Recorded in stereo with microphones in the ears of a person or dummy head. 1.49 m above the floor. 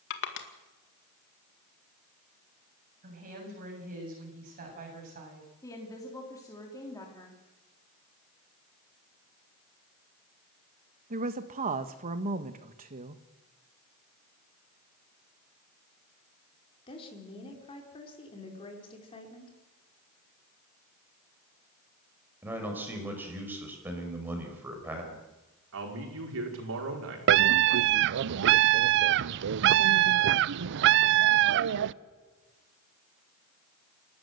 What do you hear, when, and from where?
0.1 s crushing: 65° left (ahead or behind), 2 m
3.0 s a woman speaking: 40° right (ahead or behind), 7.5 m
5.6 s a woman speaking: 15° left (ahead or behind), 3.5 m
11.1 s a woman speaking: 35° right (ahead or behind), 1.4 m
16.9 s a woman speaking: 30° left (ahead or behind), 4.5 m
22.4 s a man speaking: 10° right (ahead or behind), 5.5 m
25.7 s a man speaking: 75° right (ahead or behind), 5 m
27.3 s a scream: 60° right (ahead or behind), 0.5 m